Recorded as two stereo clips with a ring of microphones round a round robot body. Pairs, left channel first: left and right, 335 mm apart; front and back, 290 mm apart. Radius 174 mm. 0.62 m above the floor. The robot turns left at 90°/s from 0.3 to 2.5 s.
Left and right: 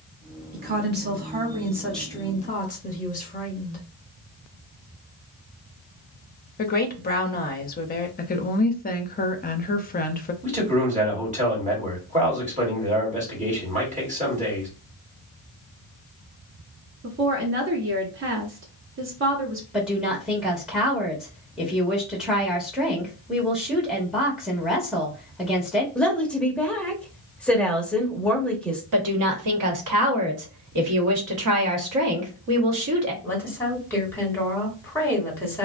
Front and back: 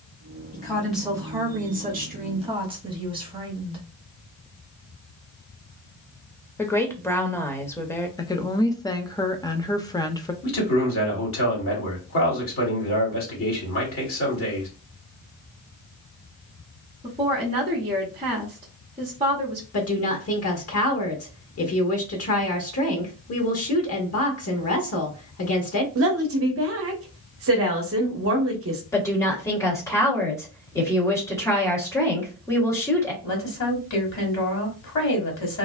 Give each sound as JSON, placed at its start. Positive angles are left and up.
{"t": 0.5, "sound": "a woman speaking", "azimuth_deg": -55, "distance_m": 1.2}
{"t": 6.6, "sound": "a woman speaking", "azimuth_deg": 70, "distance_m": 0.7}
{"t": 8.2, "sound": "a woman speaking", "azimuth_deg": 65, "distance_m": 0.5}
{"t": 10.4, "sound": "a man speaking", "azimuth_deg": -25, "distance_m": 1.7}
{"t": 17.0, "sound": "a woman speaking", "azimuth_deg": -120, "distance_m": 0.7}
{"t": 19.7, "sound": "a woman speaking", "azimuth_deg": 0, "distance_m": 0.9}
{"t": 25.9, "sound": "a woman speaking", "azimuth_deg": 175, "distance_m": 0.7}
{"t": 28.9, "sound": "a woman speaking", "azimuth_deg": -80, "distance_m": 1.1}
{"t": 33.2, "sound": "a woman speaking", "azimuth_deg": 10, "distance_m": 1.4}